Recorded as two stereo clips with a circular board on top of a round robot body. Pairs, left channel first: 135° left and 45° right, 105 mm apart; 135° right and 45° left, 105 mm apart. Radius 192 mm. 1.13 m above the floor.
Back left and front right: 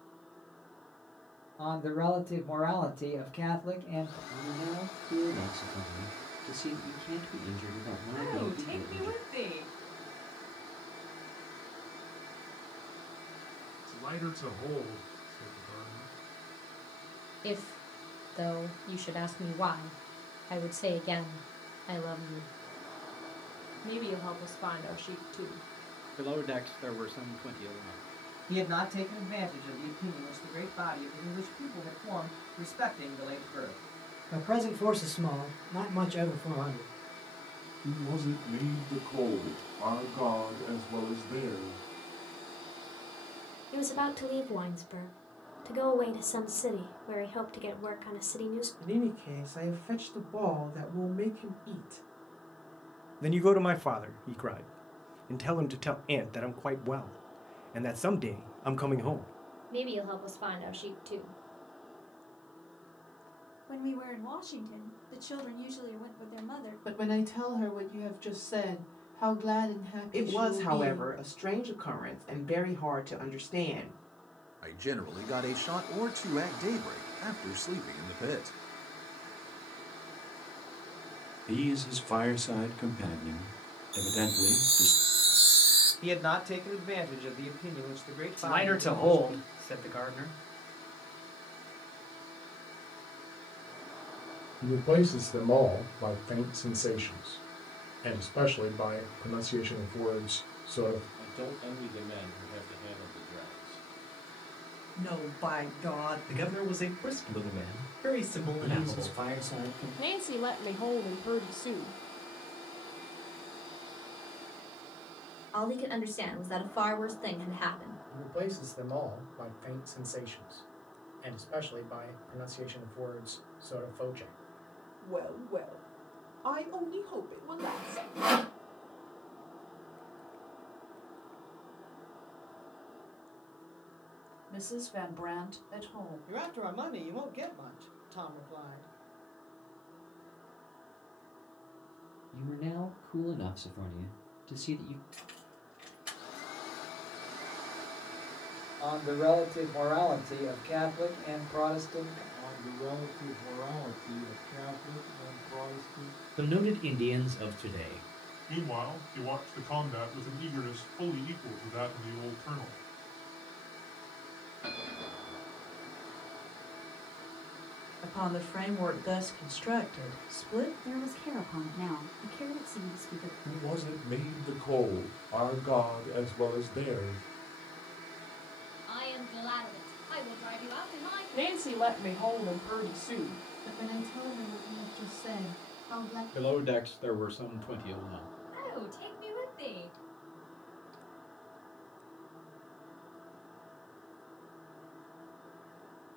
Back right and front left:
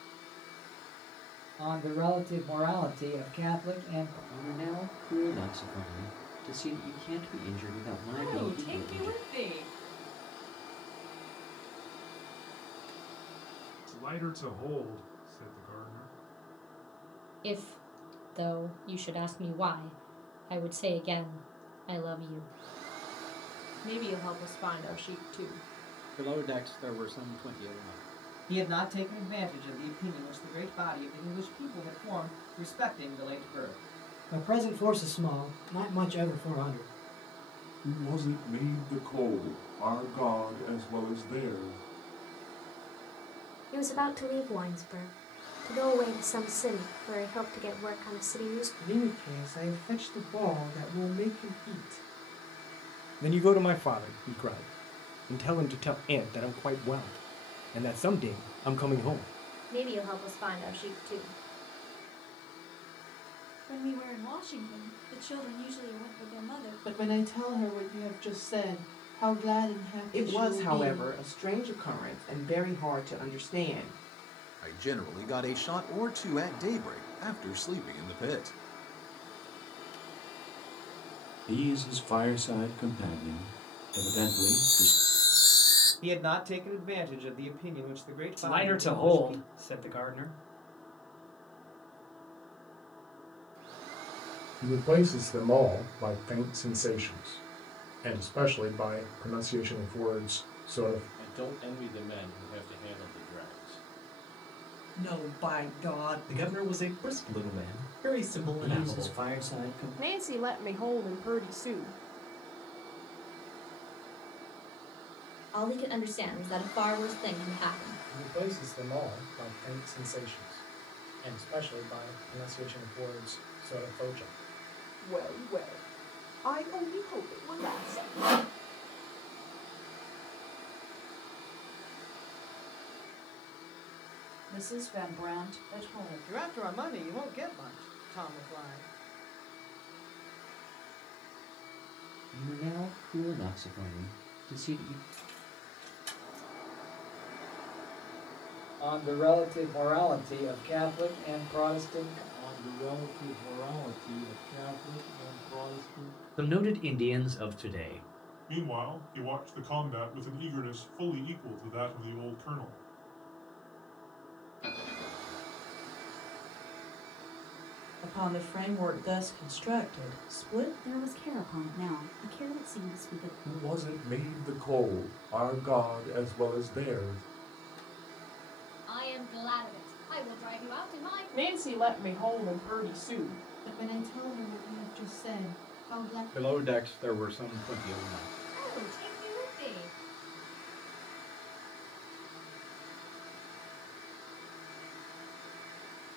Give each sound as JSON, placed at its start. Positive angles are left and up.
{"t": 1.6, "sound": "a man speaking", "azimuth_deg": 60, "distance_m": 0.6}
{"t": 4.3, "sound": "a man speaking", "azimuth_deg": -60, "distance_m": 0.8}
{"t": 8.1, "sound": "a woman speaking", "azimuth_deg": 20, "distance_m": 1.1}
{"t": 13.9, "sound": "a man speaking", "azimuth_deg": -165, "distance_m": 1.8}
{"t": 17.4, "sound": "a woman speaking", "azimuth_deg": 75, "distance_m": 0.6}
{"t": 23.8, "sound": "a woman speaking", "azimuth_deg": -175, "distance_m": 0.6}
{"t": 26.2, "sound": "a man speaking", "azimuth_deg": 30, "distance_m": 0.6}
{"t": 28.5, "sound": "a man speaking", "azimuth_deg": 10, "distance_m": 1.9}
{"t": 34.3, "sound": "a man speaking", "azimuth_deg": -135, "distance_m": 0.6}
{"t": 37.8, "sound": "a man speaking", "azimuth_deg": -100, "distance_m": 1.4}
{"t": 43.7, "sound": "a woman speaking", "azimuth_deg": 165, "distance_m": 0.8}
{"t": 48.8, "sound": "a woman speaking", "azimuth_deg": -115, "distance_m": 1.1}
{"t": 53.2, "sound": "a man speaking", "azimuth_deg": -130, "distance_m": 0.5}
{"t": 59.7, "sound": "a woman speaking", "azimuth_deg": -25, "distance_m": 0.8}
{"t": 63.7, "sound": "a woman speaking", "azimuth_deg": -170, "distance_m": 0.8}
{"t": 66.8, "sound": "a woman speaking", "azimuth_deg": -160, "distance_m": 1.3}
{"t": 70.1, "sound": "a woman speaking", "azimuth_deg": -160, "distance_m": 1.2}
{"t": 74.6, "sound": "a man speaking", "azimuth_deg": -95, "distance_m": 0.6}
{"t": 81.5, "sound": "a man speaking", "azimuth_deg": -140, "distance_m": 0.9}
{"t": 83.9, "sound": "a chime", "azimuth_deg": -80, "distance_m": 0.7}
{"t": 86.0, "sound": "a man speaking", "azimuth_deg": 45, "distance_m": 0.5}
{"t": 88.4, "sound": "a man speaking", "azimuth_deg": -150, "distance_m": 0.9}
{"t": 94.6, "sound": "a man speaking", "azimuth_deg": 105, "distance_m": 0.8}
{"t": 101.2, "sound": "a man speaking", "azimuth_deg": -90, "distance_m": 1.0}
{"t": 105.0, "sound": "a woman speaking", "azimuth_deg": -155, "distance_m": 0.9}
{"t": 106.3, "sound": "a man speaking", "azimuth_deg": 60, "distance_m": 1.6}
{"t": 108.6, "sound": "a man speaking", "azimuth_deg": 15, "distance_m": 1.6}
{"t": 110.0, "sound": "a woman speaking", "azimuth_deg": 100, "distance_m": 0.6}
{"t": 115.5, "sound": "a woman speaking", "azimuth_deg": -160, "distance_m": 1.5}
{"t": 118.1, "sound": "a man speaking", "azimuth_deg": 20, "distance_m": 1.7}
{"t": 125.0, "sound": "a woman speaking", "azimuth_deg": -80, "distance_m": 0.9}
{"t": 127.6, "sound": "sawing", "azimuth_deg": 40, "distance_m": 1.3}
{"t": 134.5, "sound": "a woman speaking", "azimuth_deg": 70, "distance_m": 1.4}
{"t": 136.3, "sound": "a man speaking", "azimuth_deg": -35, "distance_m": 0.8}
{"t": 142.3, "sound": "a man speaking", "azimuth_deg": 105, "distance_m": 0.5}
{"t": 145.1, "sound": "keys jangling", "azimuth_deg": 35, "distance_m": 1.5}
{"t": 148.8, "sound": "a man speaking", "azimuth_deg": -120, "distance_m": 1.5}
{"t": 152.3, "sound": "a man speaking", "azimuth_deg": -115, "distance_m": 1.9}
{"t": 156.4, "sound": "a man speaking", "azimuth_deg": -35, "distance_m": 0.6}
{"t": 158.5, "sound": "a man speaking", "azimuth_deg": 65, "distance_m": 1.5}
{"t": 164.6, "sound": "a bell", "azimuth_deg": -120, "distance_m": 0.8}
{"t": 168.0, "sound": "a woman speaking", "azimuth_deg": 55, "distance_m": 1.5}
{"t": 170.8, "sound": "a woman speaking", "azimuth_deg": 35, "distance_m": 1.1}
{"t": 173.4, "sound": "a man speaking", "azimuth_deg": 105, "distance_m": 0.9}
{"t": 178.9, "sound": "a woman speaking", "azimuth_deg": 175, "distance_m": 1.0}
{"t": 181.3, "sound": "a woman speaking", "azimuth_deg": 85, "distance_m": 1.2}
{"t": 183.7, "sound": "a woman speaking", "azimuth_deg": -110, "distance_m": 1.8}
{"t": 186.3, "sound": "a man speaking", "azimuth_deg": 125, "distance_m": 0.7}
{"t": 188.5, "sound": "a woman speaking", "azimuth_deg": -170, "distance_m": 1.6}